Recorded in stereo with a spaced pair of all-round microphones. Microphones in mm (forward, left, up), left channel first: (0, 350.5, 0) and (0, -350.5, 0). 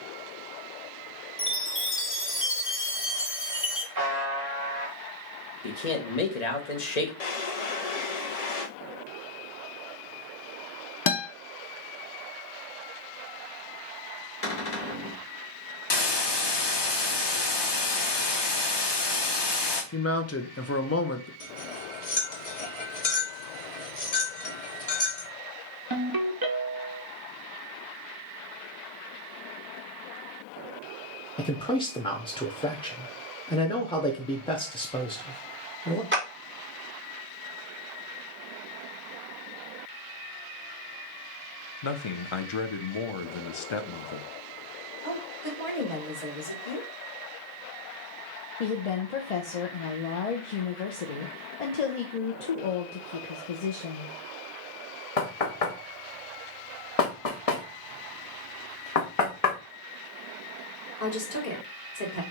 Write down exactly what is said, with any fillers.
If you can't make it out, then shake. He mounted, and for a moment, I can price the mounts to a fraction, and I know how they can be best disposed of. You know what? Nothing I dreaded more than a stepmother. Oh, good morning, mademoiselle. Is it you? He had been a professor in a large university until he grew too old to keep his position. I just took it, said Pep.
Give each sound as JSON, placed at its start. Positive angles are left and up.
{"t": 1.4, "sound": "a chime", "side_deg": 20, "distance_m": 0.9}
{"t": 4.0, "sound": "a buzzer", "side_deg": -35, "distance_m": 1.6}
{"t": 5.6, "sound": "a man speaking", "side_deg": 65, "distance_m": 1.2}
{"t": 7.2, "sound": "a drawer", "side_deg": 60, "distance_m": 0.9}
{"t": 11.1, "sound": "a guitar", "side_deg": 35, "distance_m": 0.7}
{"t": 14.4, "sound": "a cupboard door", "side_deg": 75, "distance_m": 1.5}
{"t": 15.9, "sound": "a hiss", "side_deg": 40, "distance_m": 0.8}
{"t": 19.9, "sound": "a man speaking", "side_deg": 25, "distance_m": 0.6}
{"t": 21.4, "sound": "cutlery clinking", "side_deg": 60, "distance_m": 1.1}
{"t": 25.9, "sound": "a ringtone", "side_deg": -30, "distance_m": 0.8}
{"t": 31.4, "sound": "a man speaking", "side_deg": 10, "distance_m": 0.6}
{"t": 36.1, "sound": "a clap", "side_deg": -15, "distance_m": 1.5}
{"t": 41.8, "sound": "a man speaking", "side_deg": 45, "distance_m": 0.6}
{"t": 45.0, "sound": "a woman speaking", "side_deg": 45, "distance_m": 1.6}
{"t": 48.6, "sound": "a woman speaking", "side_deg": 60, "distance_m": 0.7}
{"t": 55.2, "sound": "knocking", "side_deg": 55, "distance_m": 1.0}
{"t": 61.0, "sound": "a woman speaking", "side_deg": 65, "distance_m": 1.8}